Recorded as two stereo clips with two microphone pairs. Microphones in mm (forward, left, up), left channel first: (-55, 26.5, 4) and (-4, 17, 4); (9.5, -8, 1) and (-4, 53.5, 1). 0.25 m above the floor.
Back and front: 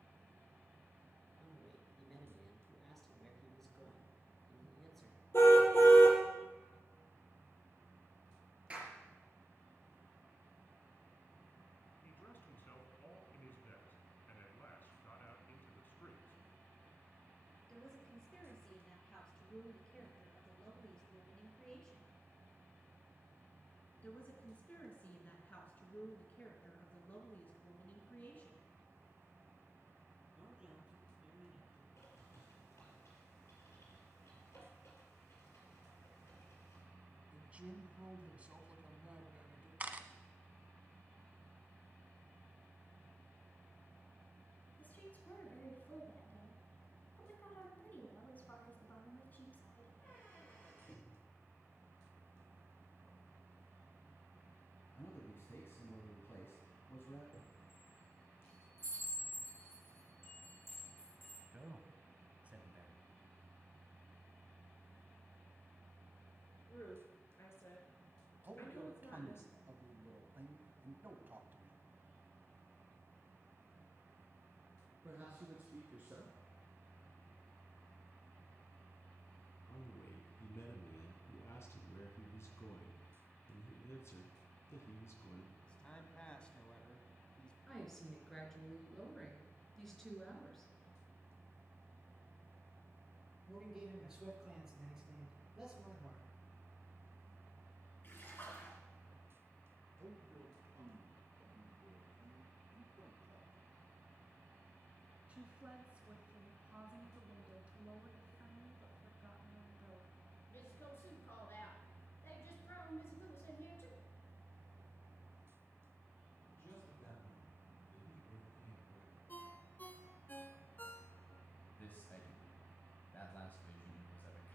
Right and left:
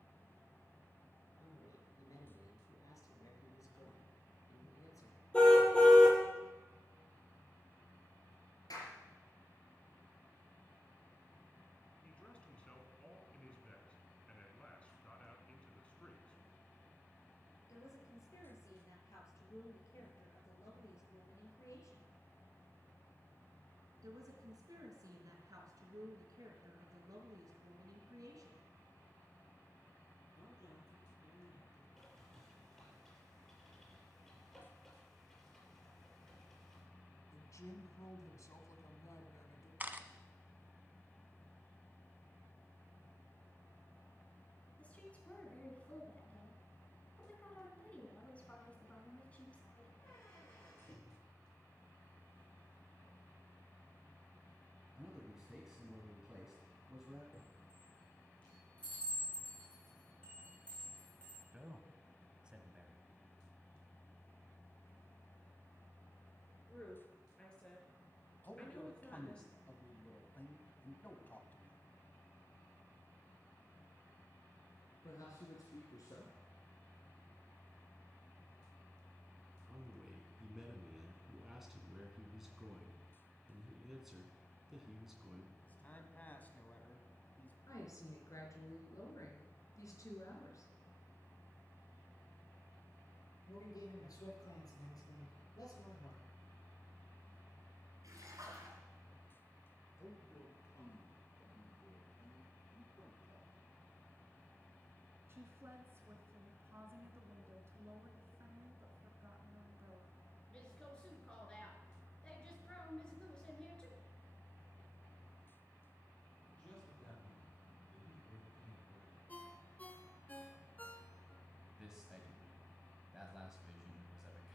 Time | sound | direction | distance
1.4 | a man speaking | 110° right | 4 m
5.3 | a car horn | 150° right | 4.5 m
8.7 | a clap | 80° right | 5 m
12.0 | a man speaking | 150° right | 2.5 m
17.7 | a woman speaking | 115° right | 4.5 m
24.0 | a woman speaking | 120° left | 3.5 m
30.4 | a man speaking | 85° right | 7.5 m
32.0 | a bird | 160° right | 6.5 m
37.3 | a woman speaking | 70° right | 1.7 m
39.8 | a camera shutter | 45° left | 1.0 m
44.8 | a woman speaking | 145° right | 2.5 m
50.0 | a squeak | 135° right | 8.5 m
54.9 | a man speaking | straight behind | 2 m
57.3 | a chime | 150° right | 6 m
61.5 | a man speaking | 35° left | 1.5 m
66.7 | a woman speaking | 155° right | 4.5 m
68.4 | a man speaking | 35° right | 1.8 m
75.0 | a man speaking | 75° right | 3 m
79.7 | a man speaking | 175° right | 2.5 m
85.6 | a man speaking | 135° right | 1.6 m
87.7 | a woman speaking | 110° right | 4 m
93.5 | a man speaking | 95° right | 5.5 m
98.0 | a splash | 125° left | 3.5 m
100.0 | a man speaking | 40° right | 3.5 m
105.3 | a woman speaking | 55° left | 3 m
110.5 | a woman speaking | 155° right | 4.5 m
116.4 | a man speaking | 150° right | 8 m
119.3 | a ringtone | 145° right | 1.3 m
121.7 | a man speaking | 175° left | 1.5 m